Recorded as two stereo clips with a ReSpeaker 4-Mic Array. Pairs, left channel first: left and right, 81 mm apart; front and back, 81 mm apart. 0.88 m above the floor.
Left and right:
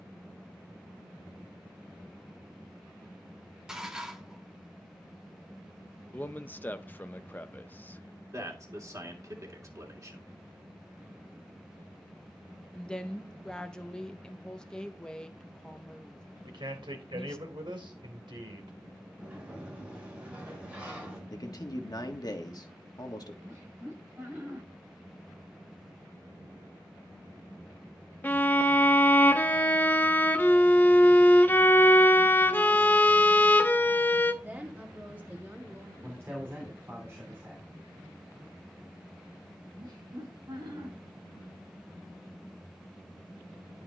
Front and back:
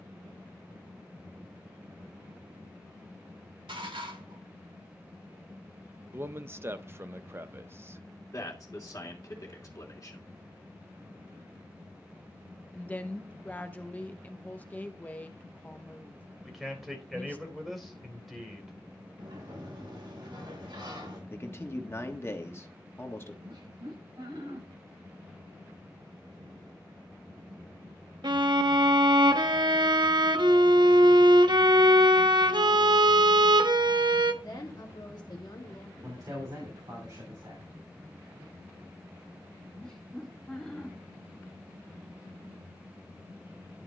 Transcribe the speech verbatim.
The woman stepped from the crevice. That's the scientific explanation. And then, gradually, impulse gave way to calmer reason. We can't take any of it with us? Indeed. They continued nine days, almost a Then uprose the young wolf. When the tale was ended, Father shook his head.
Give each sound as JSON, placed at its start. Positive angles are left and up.
{"t": 3.7, "sound": "dishes clattering", "azimuth_deg": -175, "distance_m": 1.2}
{"t": 6.1, "sound": "a man speaking", "azimuth_deg": 145, "distance_m": 0.6}
{"t": 8.3, "sound": "a man speaking", "azimuth_deg": -45, "distance_m": 3.0}
{"t": 12.7, "sound": "a woman speaking", "azimuth_deg": 25, "distance_m": 0.8}
{"t": 16.4, "sound": "a man speaking", "azimuth_deg": -95, "distance_m": 2.5}
{"t": 19.2, "sound": "a sliding door", "azimuth_deg": -165, "distance_m": 4.5}
{"t": 21.3, "sound": "a man speaking", "azimuth_deg": 55, "distance_m": 1.4}
{"t": 23.4, "sound": "laughter", "azimuth_deg": -155, "distance_m": 5.0}
{"t": 28.2, "sound": "a violin", "azimuth_deg": 155, "distance_m": 0.7}
{"t": 34.4, "sound": "a woman speaking", "azimuth_deg": -25, "distance_m": 2.0}
{"t": 36.0, "sound": "a man speaking", "azimuth_deg": -145, "distance_m": 2.5}
{"t": 39.8, "sound": "laughter", "azimuth_deg": -80, "distance_m": 1.6}